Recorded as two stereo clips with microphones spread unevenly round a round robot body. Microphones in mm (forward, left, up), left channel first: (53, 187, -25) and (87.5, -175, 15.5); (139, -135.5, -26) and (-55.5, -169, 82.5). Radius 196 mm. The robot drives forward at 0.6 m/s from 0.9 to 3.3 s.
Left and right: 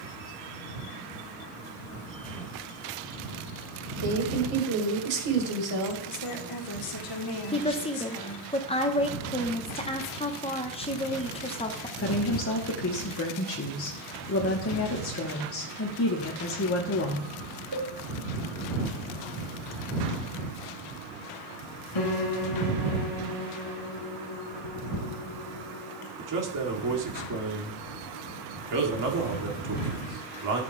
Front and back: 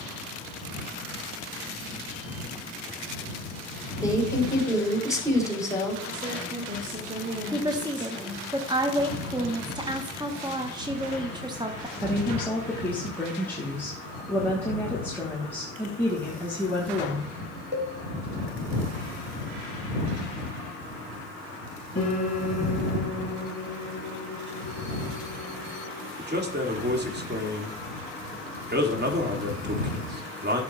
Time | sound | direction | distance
4.0 | a woman speaking | 55° right | 3 m
6.1 | a woman speaking | 110° left | 1.2 m
7.5 | a woman speaking | 75° left | 0.8 m
12.0 | a woman speaking | 60° left | 0.9 m
17.7 | a cowbell | 120° right | 2.5 m
21.9 | a piano | 70° left | 1.6 m
26.2 | a man speaking | 115° right | 1.6 m